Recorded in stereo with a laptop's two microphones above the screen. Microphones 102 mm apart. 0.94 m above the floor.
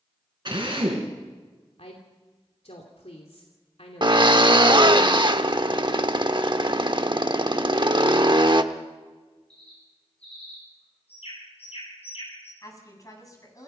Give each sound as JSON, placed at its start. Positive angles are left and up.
{"t": 0.5, "sound": "a drill", "side_deg": -50, "distance_m": 4.5}
{"t": 1.8, "sound": "a woman speaking", "side_deg": 80, "distance_m": 2.5}
{"t": 4.0, "sound": "a drill", "side_deg": -50, "distance_m": 0.9}
{"t": 9.5, "sound": "a bird", "side_deg": 75, "distance_m": 9.0}
{"t": 12.6, "sound": "a woman speaking", "side_deg": 35, "distance_m": 7.0}